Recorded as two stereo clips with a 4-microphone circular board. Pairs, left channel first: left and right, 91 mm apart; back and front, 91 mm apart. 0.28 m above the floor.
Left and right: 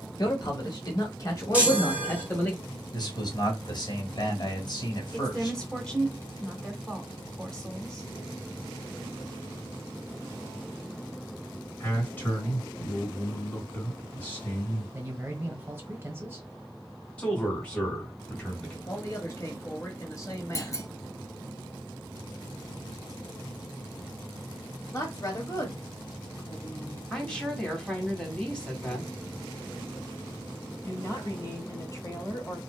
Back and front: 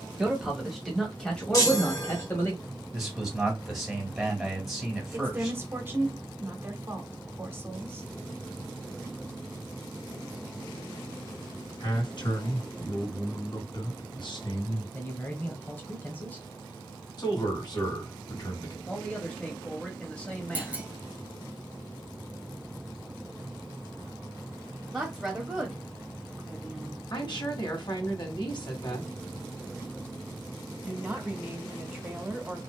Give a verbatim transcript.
Fyodor Pavlovich did not catch or would not catch the malignant. This was not the same band I had seen at first. It's their misfortune, not their fault, poor souls. Half turning, the old woman looked up at the standing. Then you married me on false pretenses? Told her, sir, returned the king. All the others came forward in the same manner. That's rather good. I'm sure they are finer than these, said Ben. Do not remain in a trailer or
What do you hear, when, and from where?
0.2 s a man speaking: 75° left, 1.7 m; by 2.5 s 145° left, 1.4 m
1.5 s a chime: 160° right, 1.8 m
2.9 s a man speaking: 85° left, 1.8 m
5.1 s a woman speaking: 15° left, 1.2 m
11.8 s a man speaking: 160° left, 2.5 m
14.9 s a man speaking: 130° right, 1.4 m
17.2 s a man speaking: 160° left, 2.5 m
18.9 s a man speaking: 110° left, 1.7 m
20.6 s a clunk: 65° left, 1.0 m
24.9 s a woman speaking: 80° left, 1.1 m
27.1 s a woman speaking: 170° left, 2 m
30.8 s a woman speaking: 70° left, 1.8 m